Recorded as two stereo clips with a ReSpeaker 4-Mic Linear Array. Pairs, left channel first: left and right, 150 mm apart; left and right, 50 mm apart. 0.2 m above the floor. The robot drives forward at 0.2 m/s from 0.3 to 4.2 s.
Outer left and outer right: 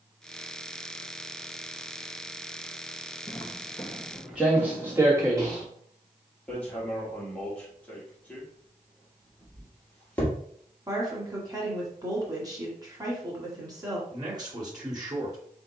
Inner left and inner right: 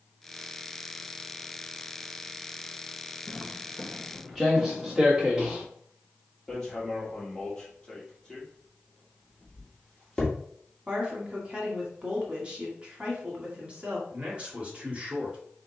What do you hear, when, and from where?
3.3 s footsteps: 30° left (ahead or behind), 0.8 m; by 5.7 s 20° right (ahead or behind), 2 m
6.5 s hammering: 10° left (ahead or behind), 2.5 m
10.9 s a woman speaking: 25° right (ahead or behind), 1.5 m
14.1 s a man speaking: 25° right (ahead or behind), 1.7 m